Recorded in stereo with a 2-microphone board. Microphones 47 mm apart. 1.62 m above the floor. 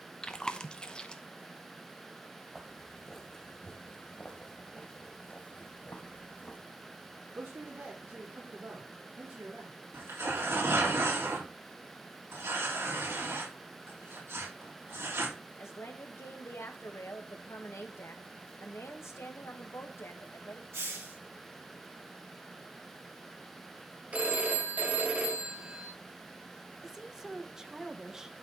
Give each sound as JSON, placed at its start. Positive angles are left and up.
{"t": 0.2, "sound": "chewing", "side_deg": 15, "distance_m": 0.7}
{"t": 2.5, "sound": "footsteps", "side_deg": 0, "distance_m": 2.0}
{"t": 7.3, "sound": "a man speaking", "side_deg": -75, "distance_m": 4.0}
{"t": 9.9, "sound": "tearing paper", "side_deg": -70, "distance_m": 3.5}
{"t": 15.6, "sound": "a woman speaking", "side_deg": 65, "distance_m": 1.3}
{"t": 20.7, "sound": "a hiss", "side_deg": -75, "distance_m": 5.5}
{"t": 24.1, "sound": "a phone ringing", "side_deg": -30, "distance_m": 1.7}
{"t": 26.8, "sound": "a woman speaking", "side_deg": -10, "distance_m": 1.1}